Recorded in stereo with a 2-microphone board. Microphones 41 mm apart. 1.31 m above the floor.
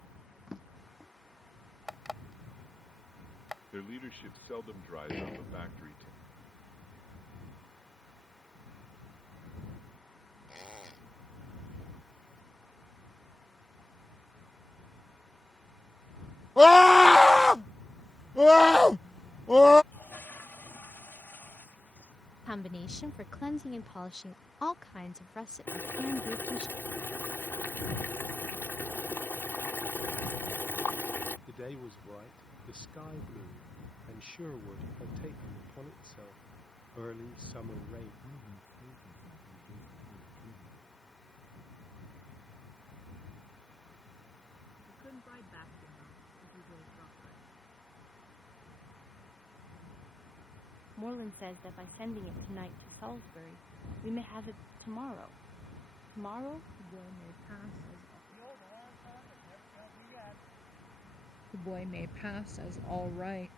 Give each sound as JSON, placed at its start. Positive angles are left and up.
{"t": 0.5, "sound": "a drawer", "side_deg": -10}
{"t": 1.9, "sound": "an alarm clock", "side_deg": 0}
{"t": 3.7, "sound": "a man speaking", "side_deg": 30}
{"t": 5.1, "sound": "dishes clattering", "side_deg": 20}
{"t": 10.5, "sound": "a squeak", "side_deg": -20}
{"t": 16.6, "sound": "a scream", "side_deg": -10}
{"t": 19.9, "sound": "a toilet flushing", "side_deg": 50}
{"t": 22.5, "sound": "a woman speaking", "side_deg": 20}
{"t": 25.7, "sound": "boiling", "side_deg": 60}
{"t": 31.5, "sound": "a man speaking", "side_deg": -20}
{"t": 38.2, "sound": "a man speaking", "side_deg": 80}
{"t": 44.9, "sound": "a woman speaking", "side_deg": 45}
{"t": 51.0, "sound": "a woman speaking", "side_deg": -35}
{"t": 56.8, "sound": "a woman speaking", "side_deg": 10}
{"t": 58.3, "sound": "a woman speaking", "side_deg": 45}
{"t": 61.5, "sound": "a woman speaking", "side_deg": 0}